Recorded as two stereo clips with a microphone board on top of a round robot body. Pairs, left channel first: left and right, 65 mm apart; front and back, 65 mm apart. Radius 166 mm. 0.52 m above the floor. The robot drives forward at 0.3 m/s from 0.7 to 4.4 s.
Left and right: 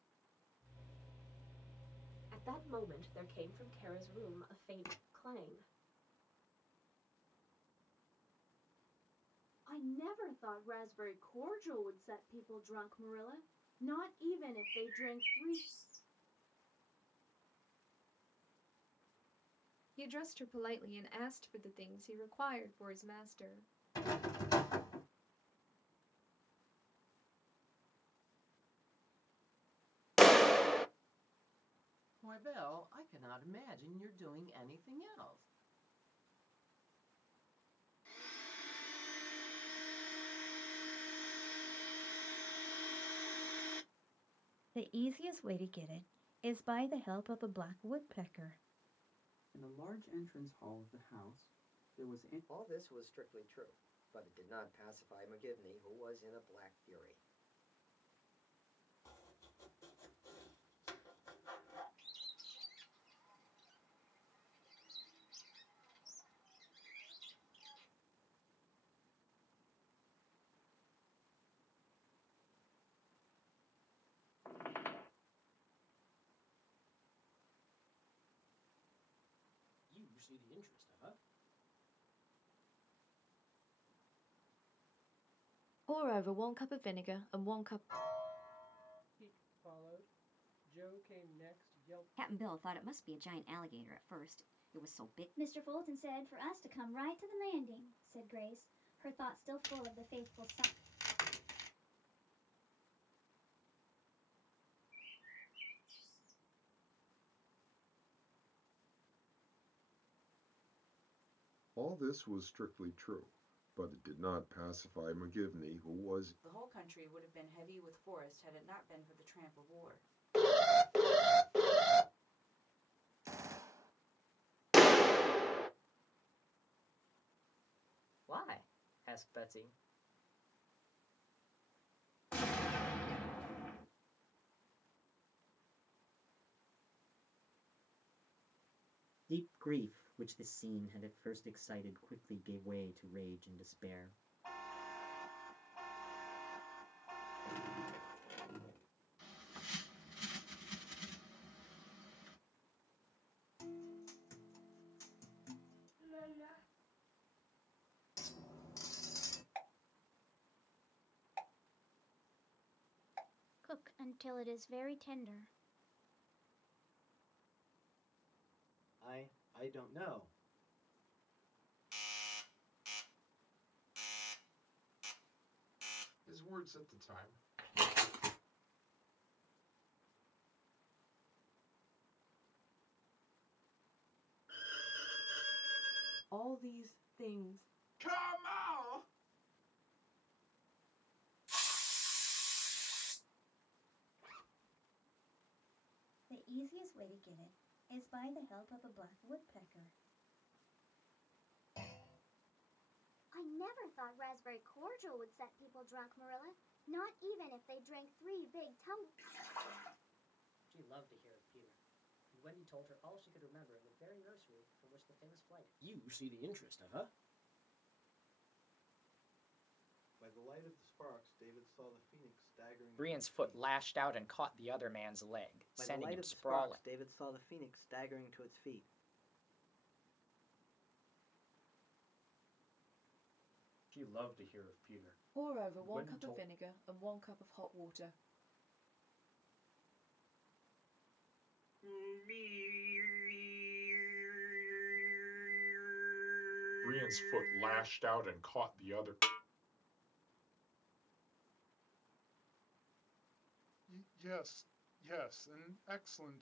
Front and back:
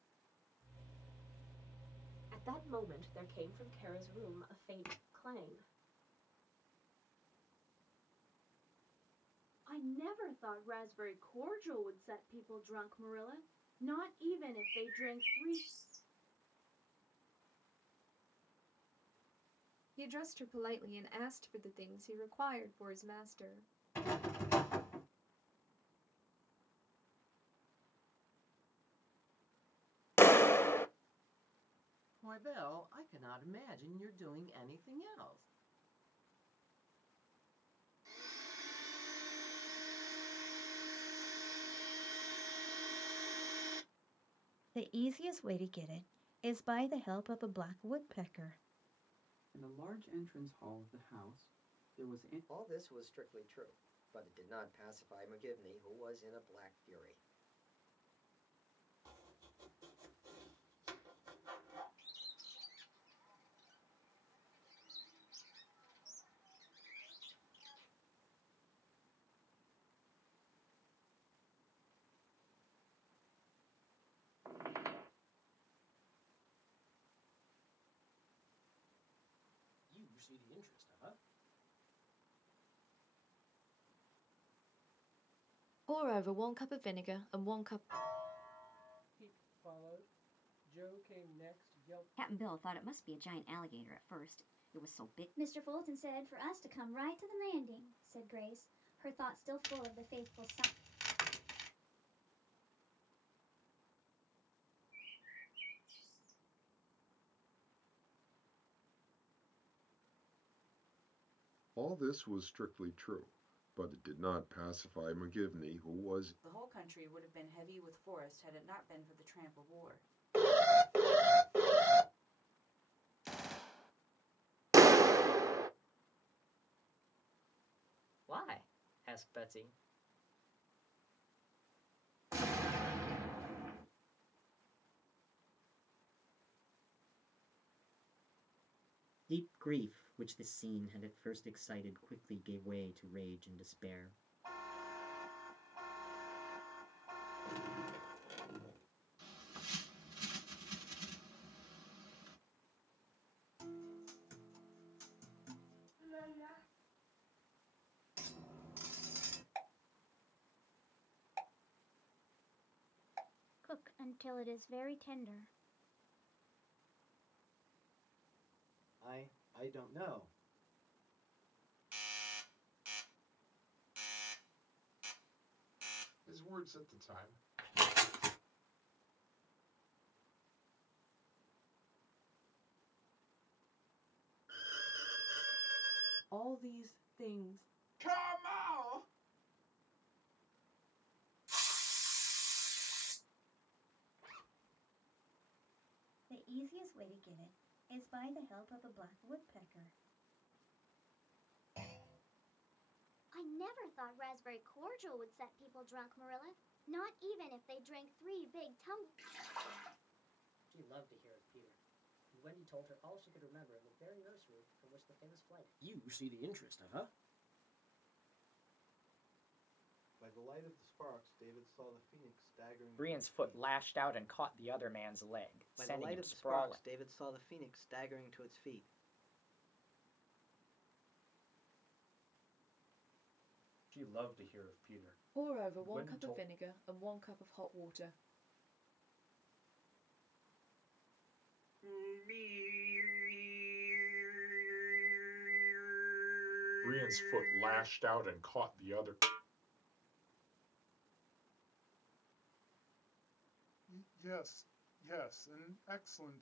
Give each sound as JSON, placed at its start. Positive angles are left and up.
{"t": 2.3, "sound": "a woman speaking", "azimuth_deg": -160, "distance_m": 1.9}
{"t": 4.8, "sound": "writing", "azimuth_deg": 70, "distance_m": 0.9}
{"t": 9.7, "sound": "a woman speaking", "azimuth_deg": 125, "distance_m": 1.3}
{"t": 14.6, "sound": "a bird", "azimuth_deg": 150, "distance_m": 1.0}
{"t": 20.0, "sound": "a woman speaking", "azimuth_deg": 160, "distance_m": 1.3}
{"t": 23.9, "sound": "a rattle", "azimuth_deg": 65, "distance_m": 0.9}
{"t": 30.2, "sound": "a clap", "azimuth_deg": 5, "distance_m": 0.6}
{"t": 32.2, "sound": "a woman speaking", "azimuth_deg": -140, "distance_m": 1.6}
{"t": 38.0, "sound": "a blender", "azimuth_deg": 155, "distance_m": 0.9}
{"t": 44.8, "sound": "a woman speaking", "azimuth_deg": -120, "distance_m": 0.6}
{"t": 49.5, "sound": "a man speaking", "azimuth_deg": 110, "distance_m": 1.2}
{"t": 52.5, "sound": "a man speaking", "azimuth_deg": 110, "distance_m": 1.2}
{"t": 59.0, "sound": "chopping", "azimuth_deg": 145, "distance_m": 0.5}
{"t": 62.0, "sound": "a bird", "azimuth_deg": -175, "distance_m": 2.5}
{"t": 74.5, "sound": "a squeak", "azimuth_deg": 145, "distance_m": 0.5}
{"t": 79.9, "sound": "a man speaking", "azimuth_deg": -175, "distance_m": 2.0}
{"t": 85.9, "sound": "a woman speaking", "azimuth_deg": 70, "distance_m": 0.6}
{"t": 87.9, "sound": "a piano", "azimuth_deg": 130, "distance_m": 1.2}
{"t": 89.2, "sound": "a woman speaking", "azimuth_deg": -155, "distance_m": 1.4}
{"t": 92.2, "sound": "a woman speaking", "azimuth_deg": -40, "distance_m": 0.8}
{"t": 95.4, "sound": "a woman speaking", "azimuth_deg": -145, "distance_m": 2.5}
{"t": 99.6, "sound": "a crack", "azimuth_deg": 95, "distance_m": 1.7}
{"t": 104.9, "sound": "a bird", "azimuth_deg": -170, "distance_m": 2.0}
{"t": 111.8, "sound": "a man speaking", "azimuth_deg": -115, "distance_m": 0.9}
{"t": 116.4, "sound": "a woman speaking", "azimuth_deg": -155, "distance_m": 2.0}
{"t": 120.3, "sound": "an alarm", "azimuth_deg": -170, "distance_m": 1.3}
{"t": 123.2, "sound": "a gunshot", "azimuth_deg": -95, "distance_m": 0.6}
{"t": 124.7, "sound": "a clap", "azimuth_deg": 180, "distance_m": 0.6}
{"t": 128.3, "sound": "a man speaking", "azimuth_deg": 85, "distance_m": 1.1}
{"t": 132.3, "sound": "an explosion", "azimuth_deg": 155, "distance_m": 1.8}
{"t": 139.3, "sound": "a man speaking", "azimuth_deg": -125, "distance_m": 1.3}
{"t": 144.4, "sound": "a buzzer", "azimuth_deg": 175, "distance_m": 2.5}
{"t": 147.4, "sound": "dripping", "azimuth_deg": 150, "distance_m": 1.4}
{"t": 149.2, "sound": "a bird", "azimuth_deg": -170, "distance_m": 1.7}
{"t": 153.6, "sound": "a guitar", "azimuth_deg": 135, "distance_m": 0.8}
{"t": 156.0, "sound": "a child speaking", "azimuth_deg": -165, "distance_m": 2.5}
{"t": 158.2, "sound": "a clink", "azimuth_deg": 125, "distance_m": 0.9}
{"t": 159.6, "sound": "a pop", "azimuth_deg": -150, "distance_m": 1.1}
{"t": 163.6, "sound": "a woman speaking", "azimuth_deg": 5, "distance_m": 0.6}
{"t": 169.0, "sound": "a man speaking", "azimuth_deg": -175, "distance_m": 1.9}
{"t": 171.9, "sound": "a doorbell", "azimuth_deg": -160, "distance_m": 1.5}
{"t": 176.3, "sound": "a man speaking", "azimuth_deg": 175, "distance_m": 2.5}
{"t": 177.6, "sound": "tearing paper", "azimuth_deg": -145, "distance_m": 0.9}
{"t": 184.5, "sound": "a violin", "azimuth_deg": -150, "distance_m": 2.5}
{"t": 186.3, "sound": "a woman speaking", "azimuth_deg": 55, "distance_m": 1.3}
{"t": 188.0, "sound": "a shout", "azimuth_deg": 175, "distance_m": 2.5}
{"t": 191.5, "sound": "a hiss", "azimuth_deg": 180, "distance_m": 1.5}
{"t": 194.2, "sound": "a zipper", "azimuth_deg": -170, "distance_m": 1.2}
{"t": 196.3, "sound": "a woman speaking", "azimuth_deg": 130, "distance_m": 1.4}
{"t": 201.8, "sound": "a clunk", "azimuth_deg": 115, "distance_m": 1.0}
{"t": 203.3, "sound": "a woman speaking", "azimuth_deg": 90, "distance_m": 1.0}
{"t": 209.2, "sound": "a splash", "azimuth_deg": 100, "distance_m": 1.0}
{"t": 210.7, "sound": "a man speaking", "azimuth_deg": 180, "distance_m": 1.7}
{"t": 215.8, "sound": "a man speaking", "azimuth_deg": -140, "distance_m": 1.5}
{"t": 220.2, "sound": "a man speaking", "azimuth_deg": 165, "distance_m": 1.9}
{"t": 223.0, "sound": "a man speaking", "azimuth_deg": 20, "distance_m": 0.7}
{"t": 225.8, "sound": "a man speaking", "azimuth_deg": 70, "distance_m": 0.8}
{"t": 233.9, "sound": "a man speaking", "azimuth_deg": -160, "distance_m": 1.3}
{"t": 235.3, "sound": "a woman speaking", "azimuth_deg": -135, "distance_m": 1.4}
{"t": 241.8, "sound": "singing", "azimuth_deg": 175, "distance_m": 1.8}
{"t": 246.8, "sound": "a man speaking", "azimuth_deg": 180, "distance_m": 1.4}
{"t": 249.2, "sound": "a snare drum", "azimuth_deg": 160, "distance_m": 1.1}
{"t": 253.9, "sound": "a man speaking", "azimuth_deg": 15, "distance_m": 0.8}